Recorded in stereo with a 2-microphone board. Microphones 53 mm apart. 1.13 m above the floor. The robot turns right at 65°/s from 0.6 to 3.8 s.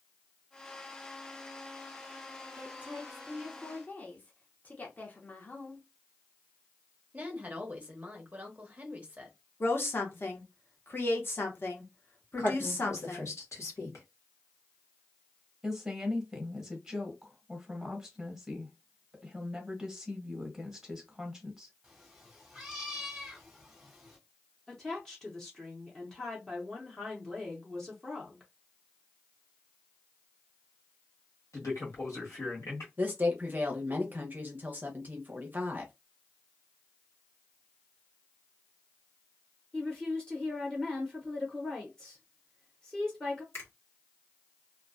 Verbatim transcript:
It takes three or four days to get there from my home. Nan had always in mind what Uncle Henry said. Grow something, create something, produce Carton something. Was the first to speak. He'll say anything as a joke or from obstinacy, but he'll never deceive you against his conscience. Attached to the string and tied by one hind leg was a frog. Did the composer fear an inter- This date prevailed in many countries until seventeen forty-five. He refused to hear our demand for political rights. Seized by...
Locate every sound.
2.6 s a woman speaking: 45° right, 0.8 m; by 5.9 s 35° left, 0.8 m
7.1 s a woman speaking: 25° right (ahead or behind), 0.7 m
9.6 s a woman speaking: 45° left (ahead or behind), 0.8 m
12.4 s a woman speaking: 65° left (ahead or behind), 1.1 m
15.6 s a woman speaking: 10° right (ahead or behind), 1.0 m
21.8 s a cat meowing: 5° right (ahead or behind), 1.1 m
24.7 s a woman speaking: 10° left (ahead or behind), 0.7 m
31.5 s a man speaking: 70° left (ahead or behind), 1.3 m
33.0 s a woman speaking: 35° right (ahead or behind), 0.6 m
39.7 s a woman speaking: 15° left (ahead or behind), 0.8 m
43.5 s a finger snap: 50° left (ahead or behind), 1.1 m